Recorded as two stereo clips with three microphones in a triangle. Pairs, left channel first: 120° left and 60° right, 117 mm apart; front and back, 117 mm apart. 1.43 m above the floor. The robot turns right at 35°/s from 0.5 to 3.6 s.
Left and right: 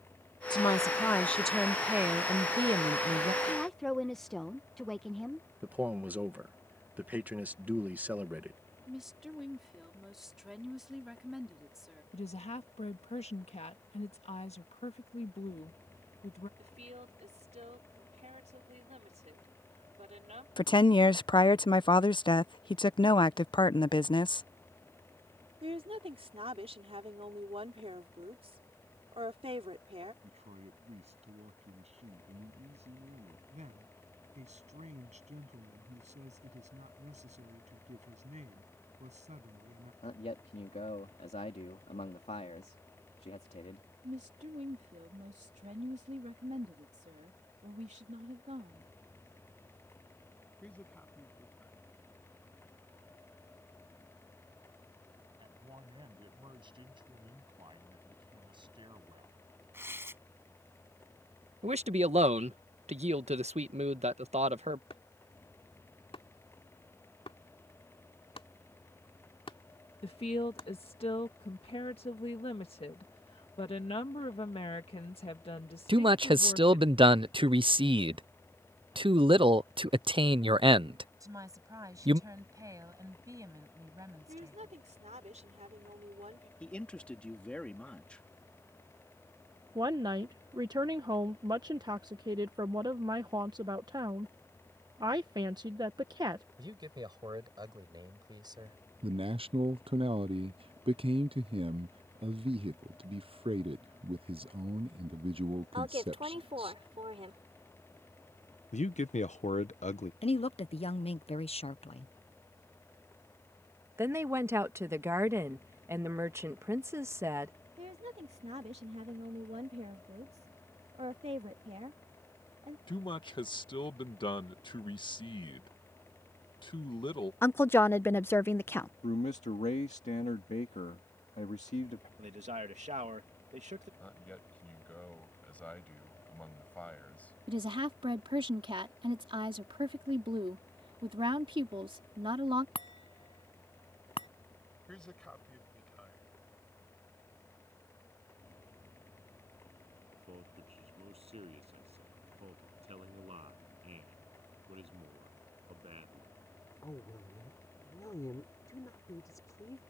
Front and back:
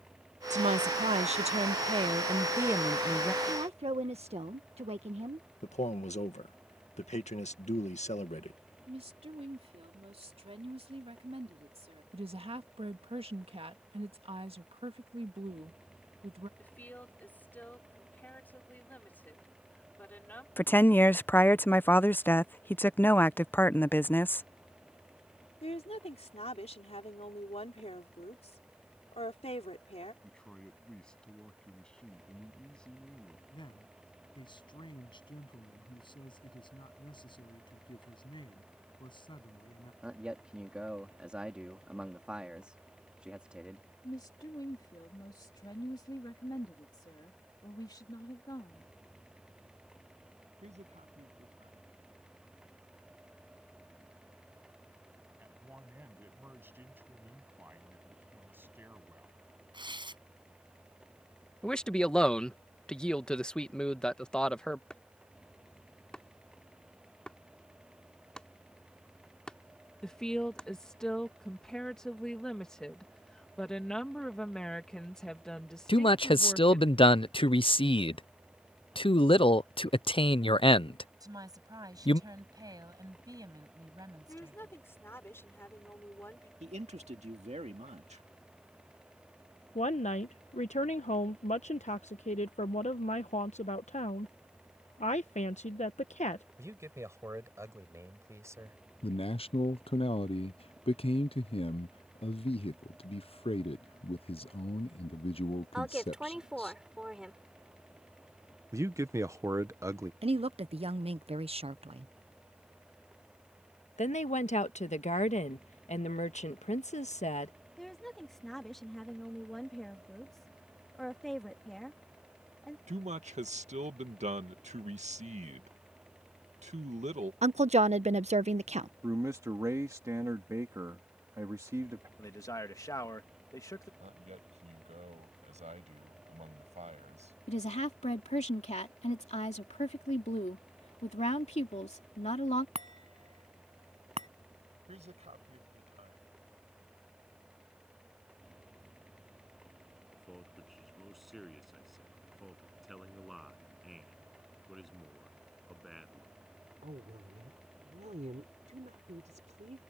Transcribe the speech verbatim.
To my surprise, she turned pale and vehemently wept. Can I throw in a stone to waken him? The poem was over. The patroness duly celebrated. Mister Wingfield most strenuously recommended it, sir. It is a half-bred Persian cat, and its eyes are perfectly blue. With the field is still comparatively limited, but enough. For ten years prior to my father's death, he took no active part in the business. There is nothing snobbish in having only one pair of boots, or a favorite pair. You try at least to lock your machine in an easy manner. Then, a strange gentleman who says it is not necessary to give his name was suddenly met. Not yet can you go, as I do, among the fires. She hesitated. Mister Wingfield most strenuously recommended it, sir, or we should not have gone. Here's a copy of the plan. At one end, it merged into an incline between a stairwell. I wish to be alone, to yield to the sweet mood that the thought of her The field is still comparatively limited, but a number of Americans have done Too much has still been done to recede, too little to attain your end. To my surprise, she you turned pale and vehemently remonstrated. There's nothing snobbish in having only one. He interested you very much. One night, returning home much intoxicated from one of my haunts about town, I fancied that the cat... Will you give me a horrid, ugly name, please, sir? The national tonality became to him a vehicle to be freighted with his own individual conceptions. I'll give twenty-four for him. Will you give me a horrid, ugly... And he looked at the young mink very sharply. Then they went out to the garden, and the merchant princess said, There's nothing snobbish in having only one pair of boots, or a favorite pair. And too much has still been done to recede. Too little. Uncle John had been observing the count. Through Mister Ray Stannard Baker, I received a... When they desired a shower, they shook the... Not yet can you go, as I do, among the fires. It is a half-bred Persian cat, and its eyes are perfectly blue, with round pupils, not a long... Here's a copy of the time. Fault which is most serious, I say. Fault of telling a lie, and, what is more, a bad one. Oh, William, William, do not be displeased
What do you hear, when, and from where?
0.5 s a woman speaking: 170° left; by 3.3 s 90° right
3.4 s a woman speaking: 160° right; by 5.5 s 155° right
5.6 s a man speaking: 15° left
8.9 s a woman speaking: 145° right
12.1 s a woman speaking: 145° left
16.6 s a woman speaking: 75° right
20.6 s a woman speaking: 75° left
25.6 s a woman speaking: 25° right
30.2 s a man speaking: 85° right
33.5 s a man speaking: 50° right
40.0 s a man speaking: 100° left
44.0 s a woman speaking: 55° right
50.6 s a man speaking: 160° right
55.4 s a man speaking: 105° right
59.7 s tearing paper: 130° right
61.6 s a man speaking: 80° right
64.9 s chopping: 85° left
70.0 s a woman speaking: 85° left
75.9 s a man speaking: 30° right
81.2 s a woman speaking: 120° right
84.3 s a woman speaking: 70° right
86.6 s a man speaking: 160° right
89.8 s a woman speaking: 10° right
96.6 s a man speaking: 115° right
99.0 s a man speaking: 30° right
105.7 s a woman speaking: 95° right
108.7 s a man speaking: 115° left
110.2 s a woman speaking: 150° left
114.0 s a woman speaking: 5° left
117.8 s a woman speaking: 85° right
122.9 s a man speaking: 165° left
127.4 s a woman speaking: 170° right
129.0 s a man speaking: 120° left
132.2 s a man speaking: 60° right
134.0 s a man speaking: 165° right
137.5 s a woman speaking: 20° right
142.8 s a chime: 155° left
144.9 s a man speaking: 155° right
150.1 s a man speaking: 90° right
156.8 s a woman speaking: straight behind